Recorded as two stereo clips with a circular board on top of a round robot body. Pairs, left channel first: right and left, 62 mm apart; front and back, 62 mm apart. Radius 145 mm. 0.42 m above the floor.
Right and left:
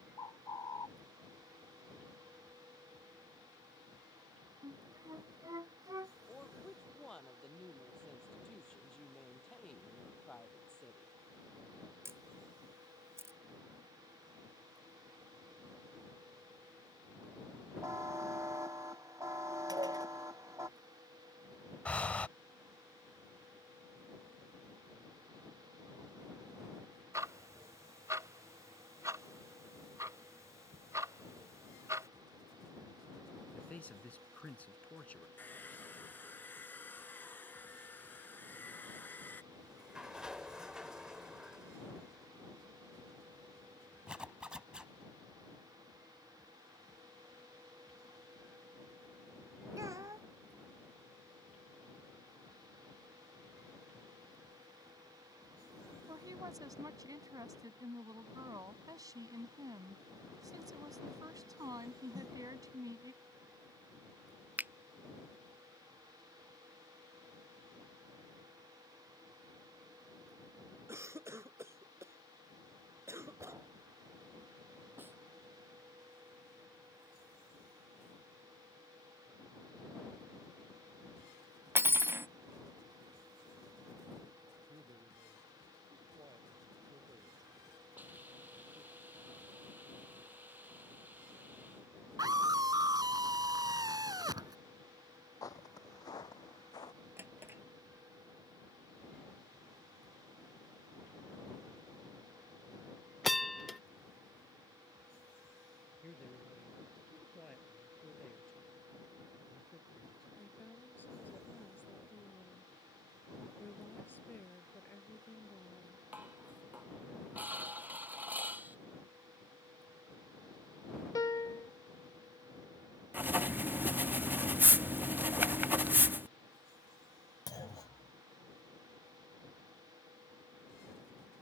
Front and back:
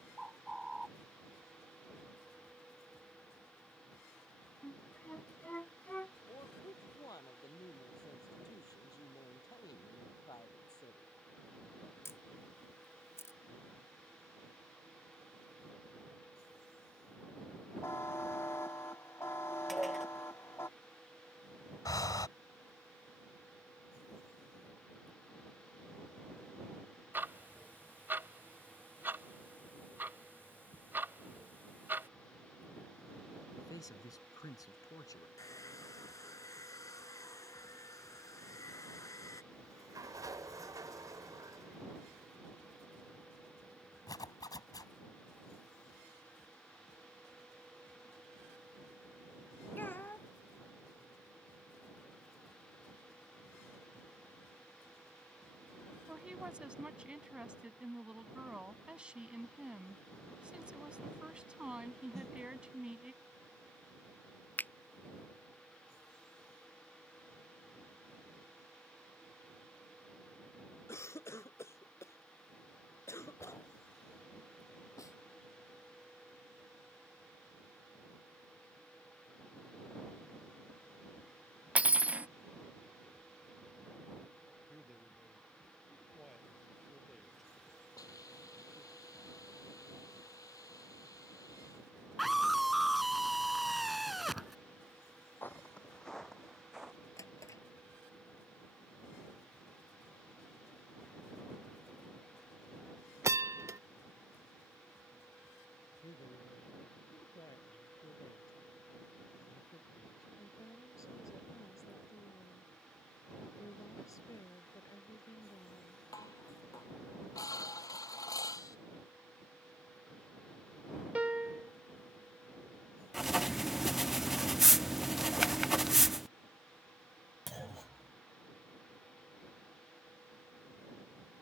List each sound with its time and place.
0.2 s a bird: 95° right
4.6 s a flute: 70° left
6.3 s a woman speaking: 10° right
12.1 s a camera shutter: 45° left
17.8 s a buzzer: 50° left
19.7 s dishes clattering: 90° left
21.9 s breathing: 20° right
27.1 s ticking: 125° left
33.5 s a man speaking: 25° right
35.4 s a hair dryer: 30° right
39.5 s a sliding door: 170° left
44.1 s a zipper: 15° left
49.8 s a child speaking: 60° left
56.1 s a woman speaking: 105° left
62.1 s a snare drum: 85° left
64.6 s a finger snap: 45° left
70.9 s a cough: 45° left
73.4 s knocking: 50° left
75.0 s a snare drum: 35° left
81.8 s cutlery clinking: 120° left
84.7 s a man speaking: 90° left
88.0 s a hiss: 30° left
92.2 s a scream: 90° left
95.4 s footsteps: 60° right; by 96.9 s 95° right
97.2 s a drawer: 35° left
103.2 s a bell: straight behind
106.0 s a man speaking: 10° right
110.4 s a woman speaking: 30° right
116.1 s dishes clattering: 30° left
121.2 s a piano: 110° right
123.1 s writing: 100° left
127.5 s a clunk: 90° right